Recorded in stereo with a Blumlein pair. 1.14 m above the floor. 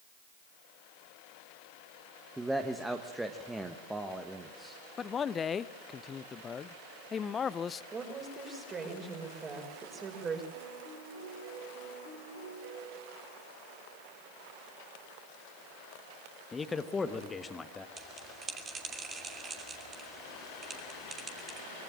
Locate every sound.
2.4 s a man speaking: 5° right, 1.3 m
5.0 s a man speaking: 20° left, 0.7 m
7.9 s a woman speaking: 20° right, 5 m
10.5 s a piano: 60° right, 7 m
16.5 s a man speaking: 15° left, 1.1 m
18.0 s a bell: 20° right, 3 m